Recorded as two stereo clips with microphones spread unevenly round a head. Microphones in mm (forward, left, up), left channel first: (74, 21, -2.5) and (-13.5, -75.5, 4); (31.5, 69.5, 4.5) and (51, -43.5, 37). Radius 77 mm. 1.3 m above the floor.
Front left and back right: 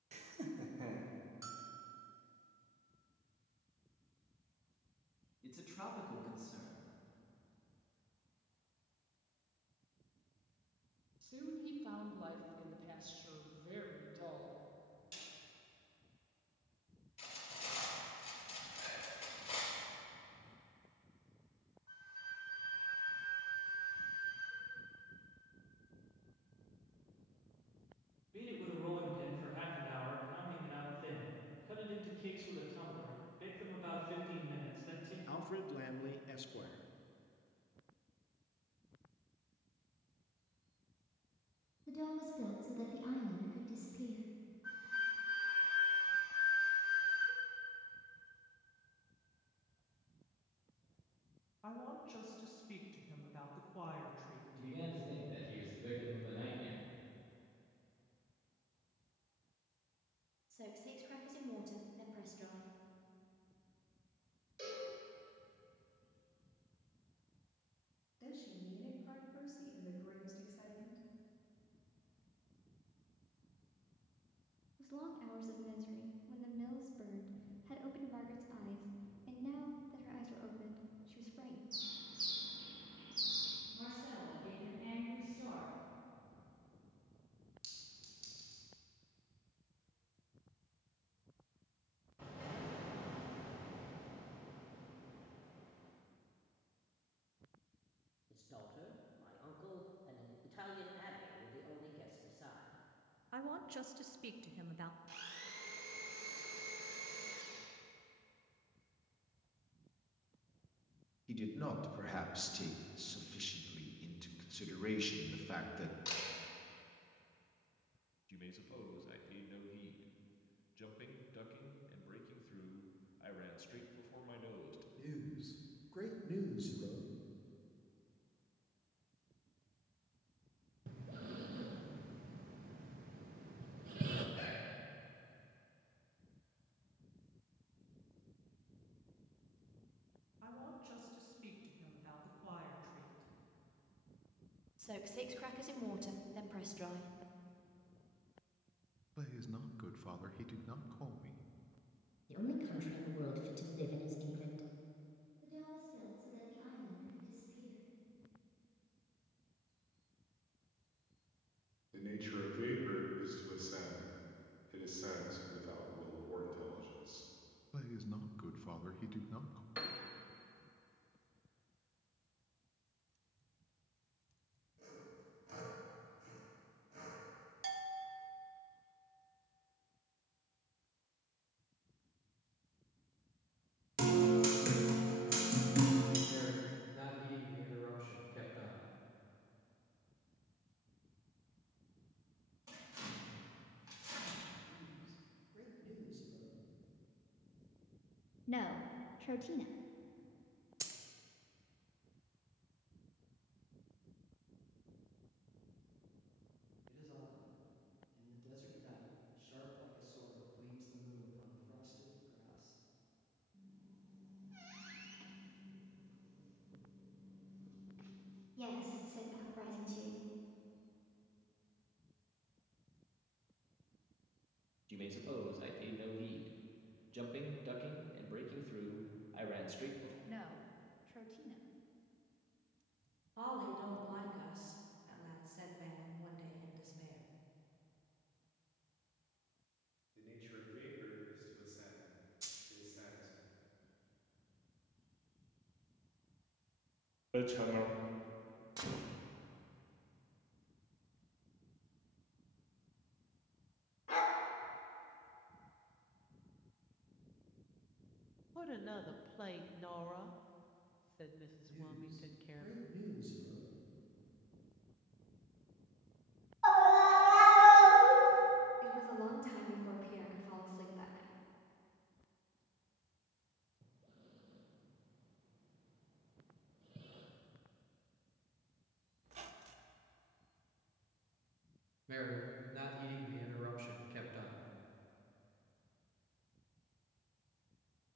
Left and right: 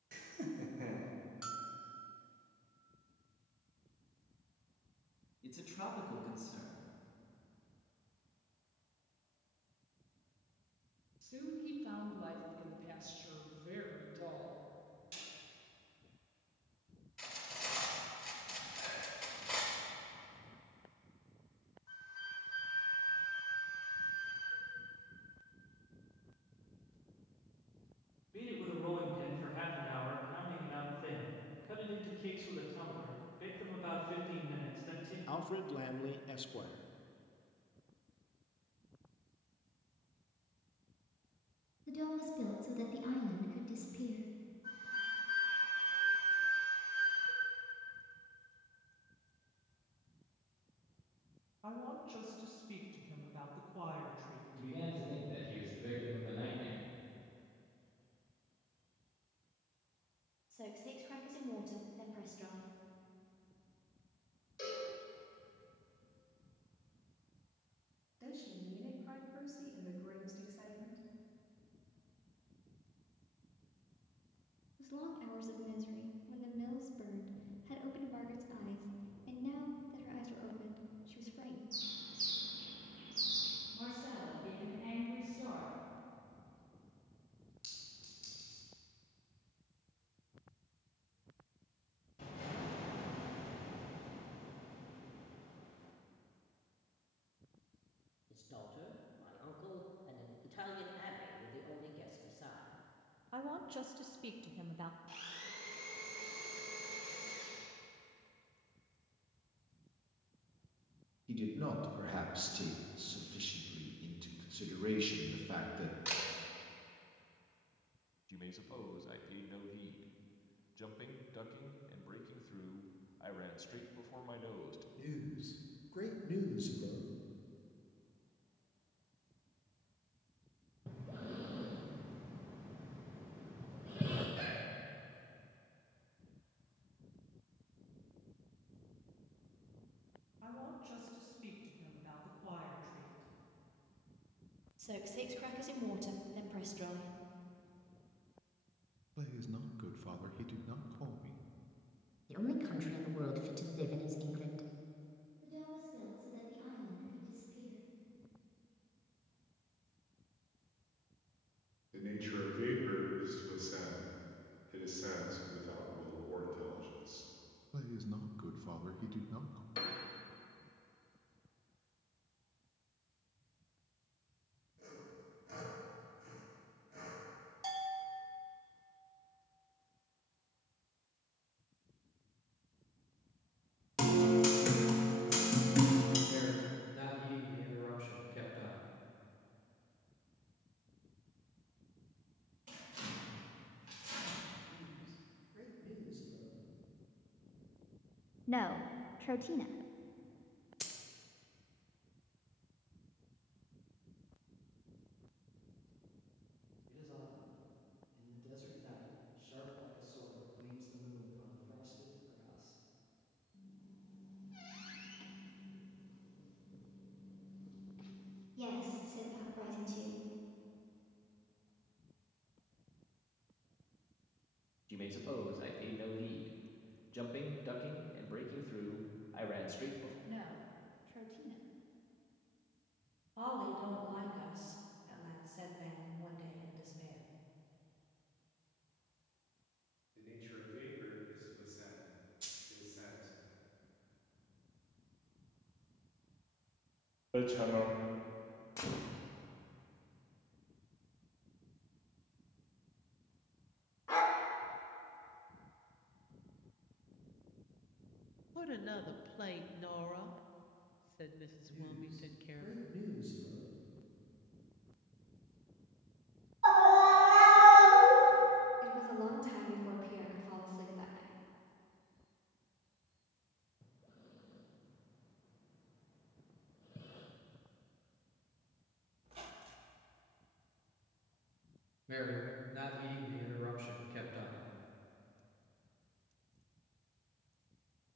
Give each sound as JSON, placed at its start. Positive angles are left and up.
{"t": 0.1, "sound": "laughter", "azimuth_deg": -95, "distance_m": 1.0}
{"t": 1.4, "sound": "a bell", "azimuth_deg": 175, "distance_m": 0.5}
{"t": 5.4, "sound": "a man speaking", "azimuth_deg": 145, "distance_m": 1.9}
{"t": 11.2, "sound": "a woman speaking", "azimuth_deg": -80, "distance_m": 1.6}
{"t": 15.1, "sound": "a snare drum", "azimuth_deg": -85, "distance_m": 4.5}
{"t": 17.2, "sound": "cutlery clinking", "azimuth_deg": 5, "distance_m": 3.0}
{"t": 18.8, "sound": "a man speaking", "azimuth_deg": -175, "distance_m": 4.0}
{"t": 21.9, "sound": "a flute", "azimuth_deg": 165, "distance_m": 1.3}
{"t": 28.3, "sound": "a man speaking", "azimuth_deg": 180, "distance_m": 3.5}
{"t": 35.3, "sound": "a man speaking", "azimuth_deg": 55, "distance_m": 0.7}
{"t": 41.9, "sound": "a woman speaking", "azimuth_deg": 130, "distance_m": 1.4}
{"t": 44.6, "sound": "a flute", "azimuth_deg": -50, "distance_m": 3.5}
{"t": 51.6, "sound": "a woman speaking", "azimuth_deg": -35, "distance_m": 1.3}
{"t": 54.5, "sound": "a man speaking", "azimuth_deg": -155, "distance_m": 4.0}
{"t": 60.5, "sound": "a woman speaking", "azimuth_deg": -165, "distance_m": 1.7}
{"t": 64.6, "sound": "a cowbell", "azimuth_deg": 170, "distance_m": 3.5}
{"t": 68.2, "sound": "a woman speaking", "azimuth_deg": -15, "distance_m": 2.0}
{"t": 74.8, "sound": "a woman speaking", "azimuth_deg": 145, "distance_m": 1.0}
{"t": 81.7, "sound": "a bird", "azimuth_deg": -75, "distance_m": 1.9}
{"t": 83.7, "sound": "a woman speaking", "azimuth_deg": -130, "distance_m": 2.5}
{"t": 87.6, "sound": "a clink", "azimuth_deg": -155, "distance_m": 2.5}
{"t": 92.2, "sound": "an explosion", "azimuth_deg": 150, "distance_m": 1.8}
{"t": 98.3, "sound": "a man speaking", "azimuth_deg": 135, "distance_m": 1.0}
{"t": 103.3, "sound": "a woman speaking", "azimuth_deg": -140, "distance_m": 0.5}
{"t": 105.1, "sound": "a blender", "azimuth_deg": -135, "distance_m": 1.2}
{"t": 111.3, "sound": "a man speaking", "azimuth_deg": -40, "distance_m": 1.5}
{"t": 116.0, "sound": "a camera shutter", "azimuth_deg": -10, "distance_m": 3.5}
{"t": 118.3, "sound": "a man speaking", "azimuth_deg": 50, "distance_m": 1.0}
{"t": 125.0, "sound": "a man speaking", "azimuth_deg": 140, "distance_m": 1.2}
{"t": 130.9, "sound": "breathing", "azimuth_deg": -150, "distance_m": 0.7}
{"t": 134.3, "sound": "a man speaking", "azimuth_deg": -20, "distance_m": 3.0}
{"t": 140.4, "sound": "a woman speaking", "azimuth_deg": -125, "distance_m": 1.4}
{"t": 144.8, "sound": "a woman speaking", "azimuth_deg": -50, "distance_m": 1.1}
{"t": 149.2, "sound": "a man speaking", "azimuth_deg": -45, "distance_m": 0.8}
{"t": 152.3, "sound": "a woman speaking", "azimuth_deg": 15, "distance_m": 1.9}
{"t": 155.4, "sound": "a woman speaking", "azimuth_deg": -115, "distance_m": 3.0}
{"t": 161.9, "sound": "a man speaking", "azimuth_deg": -80, "distance_m": 2.5}
{"t": 167.7, "sound": "a man speaking", "azimuth_deg": -35, "distance_m": 0.6}
{"t": 169.8, "sound": "a piano", "azimuth_deg": 165, "distance_m": 1.2}
{"t": 174.8, "sound": "sawing", "azimuth_deg": -100, "distance_m": 2.5}
{"t": 177.6, "sound": "a bell", "azimuth_deg": -150, "distance_m": 0.8}
{"t": 184.0, "sound": "a guitar", "azimuth_deg": -170, "distance_m": 1.6}
{"t": 186.3, "sound": "a man speaking", "azimuth_deg": 155, "distance_m": 1.5}
{"t": 192.7, "sound": "tearing paper", "azimuth_deg": -70, "distance_m": 3.0}
{"t": 194.6, "sound": "a man speaking", "azimuth_deg": -95, "distance_m": 2.5}
{"t": 198.5, "sound": "a woman speaking", "azimuth_deg": 50, "distance_m": 0.5}
{"t": 200.8, "sound": "a dropped coin", "azimuth_deg": -125, "distance_m": 0.6}
{"t": 206.9, "sound": "a man speaking", "azimuth_deg": -135, "distance_m": 4.0}
{"t": 213.5, "sound": "a squeak", "azimuth_deg": 165, "distance_m": 0.7}
{"t": 218.6, "sound": "a woman speaking", "azimuth_deg": -55, "distance_m": 3.5}
{"t": 224.9, "sound": "a man speaking", "azimuth_deg": 175, "distance_m": 1.1}
{"t": 230.2, "sound": "a woman speaking", "azimuth_deg": -50, "distance_m": 1.5}
{"t": 233.4, "sound": "a woman speaking", "azimuth_deg": -130, "distance_m": 2.0}
{"t": 240.2, "sound": "a man speaking", "azimuth_deg": -95, "distance_m": 3.5}
{"t": 242.4, "sound": "a dropped coin", "azimuth_deg": -75, "distance_m": 1.0}
{"t": 247.3, "sound": "hammering", "azimuth_deg": -125, "distance_m": 0.9}
{"t": 248.8, "sound": "a gunshot", "azimuth_deg": -175, "distance_m": 0.6}
{"t": 254.1, "sound": "a dog barking", "azimuth_deg": 25, "distance_m": 1.3}
{"t": 258.6, "sound": "a woman speaking", "azimuth_deg": 135, "distance_m": 0.5}
{"t": 261.7, "sound": "a man speaking", "azimuth_deg": -135, "distance_m": 2.0}
{"t": 266.6, "sound": "a scream", "azimuth_deg": -45, "distance_m": 2.5}
{"t": 268.8, "sound": "a woman speaking", "azimuth_deg": -25, "distance_m": 3.5}
{"t": 273.8, "sound": "breathing", "azimuth_deg": 170, "distance_m": 0.6}
{"t": 279.2, "sound": "a squeak", "azimuth_deg": -110, "distance_m": 0.6}
{"t": 282.1, "sound": "a man speaking", "azimuth_deg": -115, "distance_m": 1.7}